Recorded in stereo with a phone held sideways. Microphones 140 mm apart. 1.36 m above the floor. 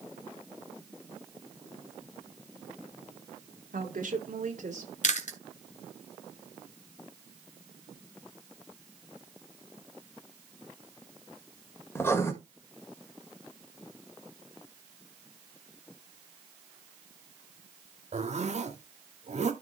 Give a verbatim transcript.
How Bishop Meletus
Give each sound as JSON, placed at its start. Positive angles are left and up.
{"t": 3.7, "sound": "a woman speaking", "side_deg": -75, "distance_m": 3.0}
{"t": 5.0, "sound": "chewing", "side_deg": 60, "distance_m": 1.9}
{"t": 11.9, "sound": "writing", "side_deg": 15, "distance_m": 1.9}
{"t": 18.1, "sound": "a zipper", "side_deg": -55, "distance_m": 1.8}